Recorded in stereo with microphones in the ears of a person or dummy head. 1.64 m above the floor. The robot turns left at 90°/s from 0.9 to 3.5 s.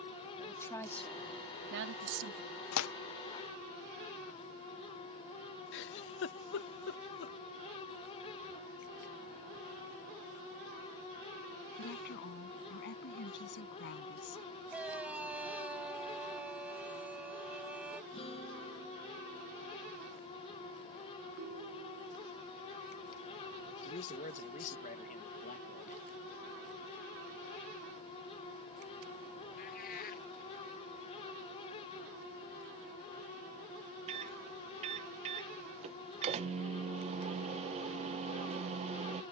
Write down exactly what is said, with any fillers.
I'll try to, now that there's something. But after all, our apprehensions are groundless. To use the words of a recent writer in Blackboard,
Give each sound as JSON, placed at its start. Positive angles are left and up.
{"t": 0.4, "sound": "a woman speaking", "azimuth_deg": 15}
{"t": 2.7, "sound": "tearing paper", "side_deg": 75}
{"t": 5.7, "sound": "a giggle", "side_deg": 60}
{"t": 11.8, "sound": "a woman speaking", "side_deg": 60}
{"t": 14.7, "sound": "a shout", "side_deg": -5}
{"t": 18.1, "sound": "a guitar", "side_deg": 35}
{"t": 21.4, "sound": "a ringtone", "side_deg": -65}
{"t": 23.8, "sound": "a man speaking", "side_deg": 45}
{"t": 29.6, "sound": "a cat meowing", "side_deg": 50}
{"t": 34.1, "sound": "a microwave", "side_deg": -30}